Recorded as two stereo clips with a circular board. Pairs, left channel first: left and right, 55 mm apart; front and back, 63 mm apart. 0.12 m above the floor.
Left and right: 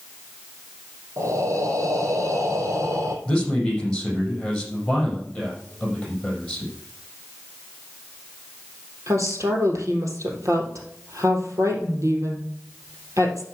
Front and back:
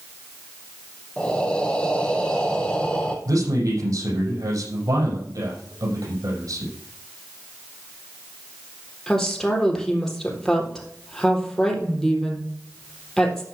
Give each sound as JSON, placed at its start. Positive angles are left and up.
{"t": 1.2, "sound": "breathing", "azimuth_deg": -75, "distance_m": 2.5}
{"t": 3.2, "sound": "a man speaking", "azimuth_deg": 170, "distance_m": 5.5}
{"t": 9.1, "sound": "a woman speaking", "azimuth_deg": -85, "distance_m": 3.5}